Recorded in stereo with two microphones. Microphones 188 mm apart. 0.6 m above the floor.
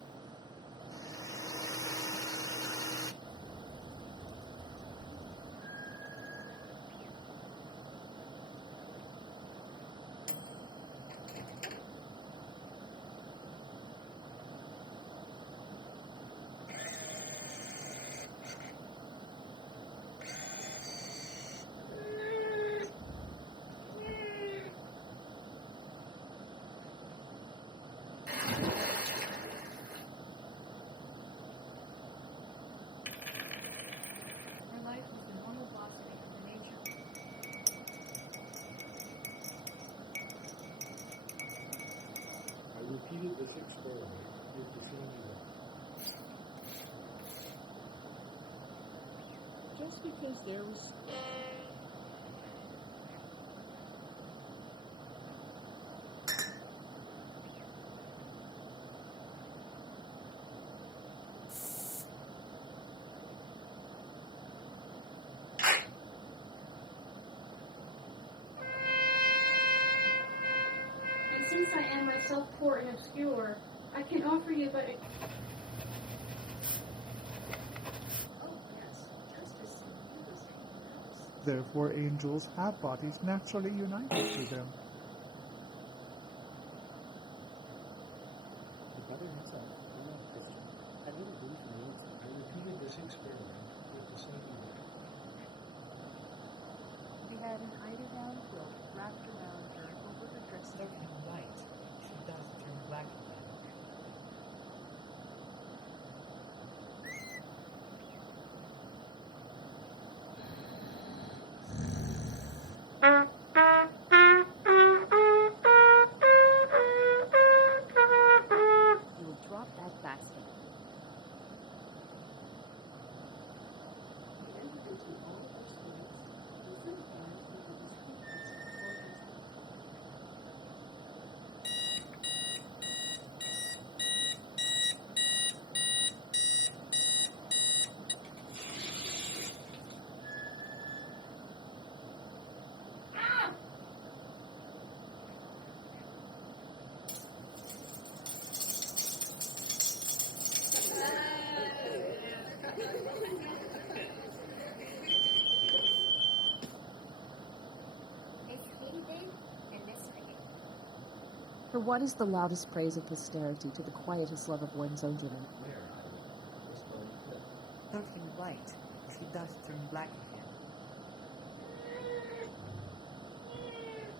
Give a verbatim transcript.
Repeated this experiment to show me that. Just because there was... Since I am myself poor and obscure, I can offer you but... Oh, yes, just as you as anyone else. Therefore, angels have bodies naturally united to them. The brother himself, a non-Christian, had little belief in the answer. I repeated this experiment with the same event. We had an eiderdown quilt wrapped around her over her dress. Looking white, she does turn black again. You will drop that basket. We entered into all of our students and sympathized with the discreetness of For what is the loudest praise of posterity to the quietest love of one's own dinner? Something white, she does turn black again.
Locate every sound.
0.9 s a hair dryer: 20° left (ahead or behind), 1.1 m
3.2 s a crack: 40° right (ahead or behind), 3 m
5.6 s a squeak: 75° right (ahead or behind), 1.8 m
10.3 s a microwave: 50° left (ahead or behind), 0.7 m
16.7 s a camera shutter: 60° left (ahead or behind), 1.8 m
21.7 s a cat meowing: 65° left (ahead or behind), 1.3 m
28.3 s a splash: 55° right (ahead or behind), 4 m
33.0 s a dropped coin: 10° right (ahead or behind), 1.5 m
34.7 s a woman speaking: 55° right (ahead or behind), 3.5 m
36.9 s cutlery clinking: 35° right (ahead or behind), 0.5 m
42.8 s a man speaking: 45° right (ahead or behind), 1.8 m
46.0 s a splash: 65° right (ahead or behind), 2.5 m
49.8 s a woman speaking: 30° right (ahead or behind), 1.0 m
51.1 s a violin: 25° right (ahead or behind), 1.8 m
56.3 s a clink: 20° right (ahead or behind), 0.8 m
61.5 s a hiss: centre (ahead or behind), 1.5 m
65.6 s a clap: 50° right (ahead or behind), 3 m
68.6 s a trumpet: 55° right (ahead or behind), 1.7 m
71.3 s a woman speaking: 70° right (ahead or behind), 3.5 m
75.0 s writing: 5° right (ahead or behind), 0.6 m
78.4 s a woman speaking: 75° right (ahead or behind), 4 m
81.4 s a man speaking: 15° right (ahead or behind), 0.8 m
84.1 s a snare drum: 10° right (ahead or behind), 3.5 m
89.0 s a man speaking: 45° right (ahead or behind), 0.9 m
92.2 s a man speaking: 70° left (ahead or behind), 1.6 m
97.3 s a woman speaking: 15° right (ahead or behind), 1.0 m
100.8 s a man speaking: 35° right (ahead or behind), 3 m
107.0 s a squeak: 55° left (ahead or behind), 0.8 m
110.4 s snoring: 65° left (ahead or behind), 0.8 m
113.0 s a trumpet: 85° right, 0.6 m
119.2 s a woman speaking: 5° right (ahead or behind), 0.6 m
124.4 s a woman speaking: 60° right (ahead or behind), 6 m
128.2 s a squeak: 80° right, 2 m
131.6 s an alarm clock: 70° left (ahead or behind), 0.5 m
138.2 s tearing paper: 80° right, 5 m
140.2 s a squeak: 45° right (ahead or behind), 6.5 m
143.1 s a shout: 40° right (ahead or behind), 5 m
147.1 s cutlery clinking: 25° right (ahead or behind), 2.5 m
150.7 s laughter: 50° left (ahead or behind), 1.6 m
155.1 s a fire alarm: 65° right (ahead or behind), 4 m
156.6 s a snare drum: 55° right (ahead or behind), 6 m
158.4 s a woman speaking: 55° right (ahead or behind), 4 m
161.7 s a woman speaking: 20° right (ahead or behind), 0.6 m
165.6 s a man speaking: 70° right (ahead or behind), 4 m
167.9 s a man speaking: 15° left (ahead or behind), 1.7 m
171.4 s a cat meowing: 85° right, 4.5 m